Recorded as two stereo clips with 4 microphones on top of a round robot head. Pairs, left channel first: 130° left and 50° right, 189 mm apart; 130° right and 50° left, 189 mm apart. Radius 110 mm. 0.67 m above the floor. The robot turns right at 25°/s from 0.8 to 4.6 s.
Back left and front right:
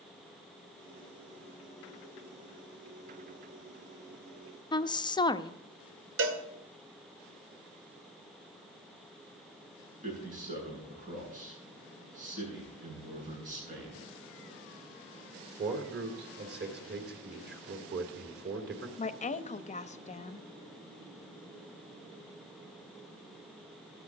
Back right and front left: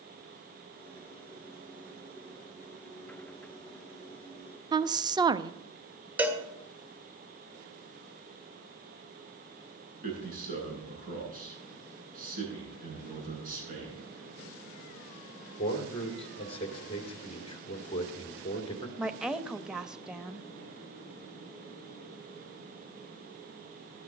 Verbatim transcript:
I'm sorry. fifty-seven across. City in northern Spain. Four groups of six pigs each were put in four different... My ankle gasped down.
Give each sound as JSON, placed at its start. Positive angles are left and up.
{"t": 4.7, "sound": "a woman speaking", "azimuth_deg": 90, "distance_m": 0.6}
{"t": 6.2, "sound": "a cowbell", "azimuth_deg": -35, "distance_m": 1.6}
{"t": 10.0, "sound": "a man speaking", "azimuth_deg": 5, "distance_m": 9.0}
{"t": 15.6, "sound": "a man speaking", "azimuth_deg": -70, "distance_m": 2.5}
{"t": 19.0, "sound": "a woman speaking", "azimuth_deg": 135, "distance_m": 0.8}